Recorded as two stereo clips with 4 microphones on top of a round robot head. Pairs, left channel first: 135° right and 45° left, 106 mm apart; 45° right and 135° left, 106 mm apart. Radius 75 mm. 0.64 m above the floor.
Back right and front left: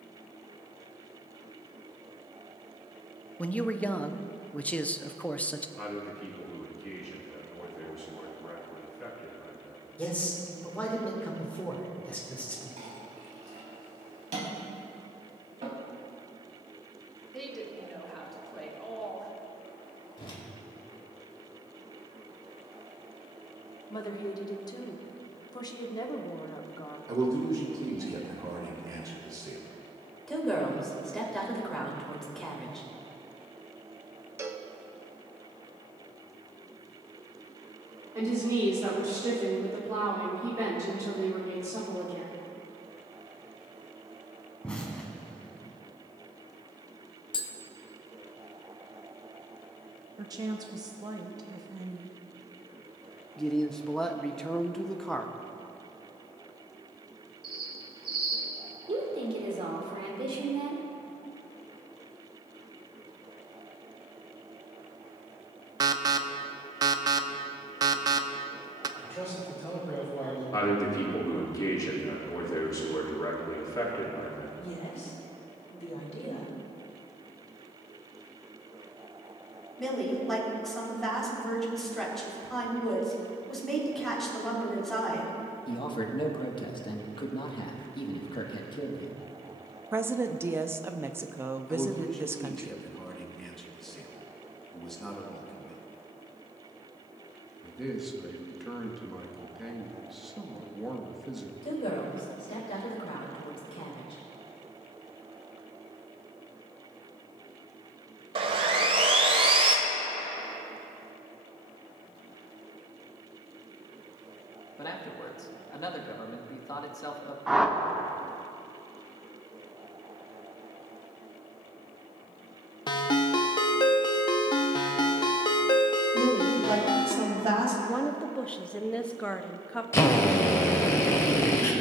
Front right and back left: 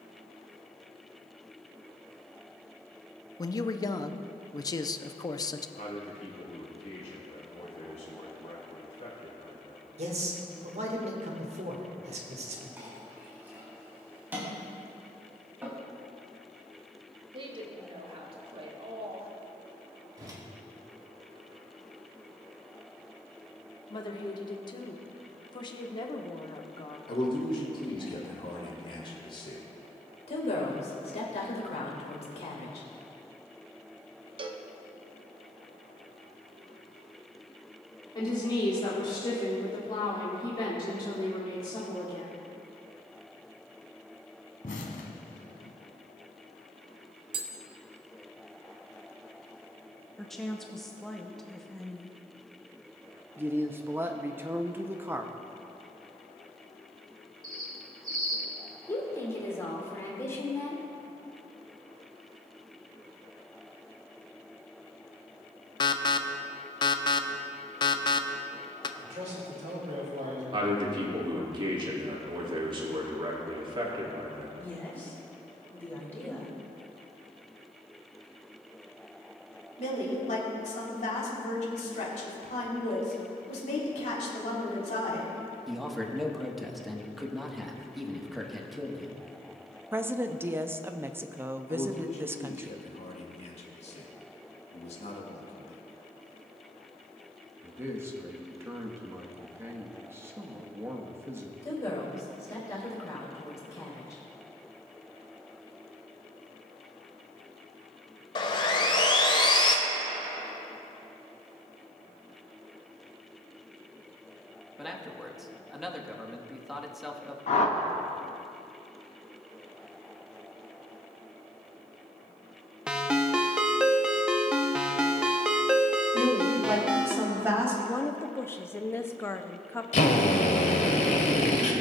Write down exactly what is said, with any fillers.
When you were young, which is, of course, such... I look at people who engage in that, or those who are directly affected by that. Yes, but why didn't it come before? Asked Missus They didn't know how to play at all. Mother hated it too, for she had never worn out a garment. I will do as you please, Captain Harding answered the statement. Two girls stepped out of the crowd towards the carriage. And his knees that were stiffened with the plowing, he bent until they were made supple again. Her chance was slight, if any. Gideon Spilett returned to the car. You think it is all for ambition, then? I think the people who engage in that, or those who are directly affected by that. Yes, the idea. Millie, like some vast virgin stretch of pine woods, was made to catch the lumberman's eye. He offered no protest, and he could not have, even if Kirk had killed him. President Diaz of Mexico visited this country. He was not a It is a return to my companions, somewhat warmer physically. Two girls stepped out of the crowd towards the carriage. But afterwards, another government bethought itself of... Vast one of the bushes in this garden covered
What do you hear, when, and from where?
3.4 s a man speaking: 65° right, 0.6 m
5.8 s a man speaking: 45° right, 3.5 m
10.0 s a man speaking: 150° left, 1.8 m
12.8 s a clink: 65° left, 3 m
17.3 s a woman speaking: 135° left, 1.9 m
20.2 s a whoosh: 175° right, 2 m
23.9 s a woman speaking: 85° right, 1.2 m
27.1 s a man speaking: 10° right, 3 m
30.3 s a woman speaking: 50° right, 3 m
34.4 s a cowbell: 110° left, 0.8 m
38.1 s a woman speaking: 10° right, 2 m
44.6 s an explosion: 55° right, 1.0 m
47.3 s tapping: 175° left, 0.8 m
50.2 s a woman speaking: 40° left, 0.7 m
53.4 s a man speaking: 150° left, 0.7 m
57.4 s a bird: 80° left, 2.5 m
58.9 s a woman speaking: 15° left, 2.5 m
65.8 s an alarm: 5° right, 0.6 m
69.0 s a man speaking: 150° left, 2.5 m
70.5 s a man speaking: 170° left, 2 m
74.6 s a woman speaking: 115° right, 3.5 m
79.8 s a woman speaking: 50° right, 3.5 m
85.7 s a man speaking: 135° right, 1.2 m
89.9 s a woman speaking: 90° left, 0.6 m
91.7 s a man speaking: 50° right, 1.9 m
97.6 s a man speaking: 130° left, 1.1 m
101.6 s a woman speaking: 105° right, 4 m
108.3 s sawing: 5° left, 0.8 m
114.8 s a man speaking: 140° right, 1.2 m
117.5 s a whoosh: 40° right, 0.9 m
122.9 s a ringtone: 145° right, 0.7 m
126.1 s a woman speaking: 70° left, 1.9 m
127.9 s a woman speaking: 70° right, 0.5 m
129.9 s a drill: 70° right, 1.1 m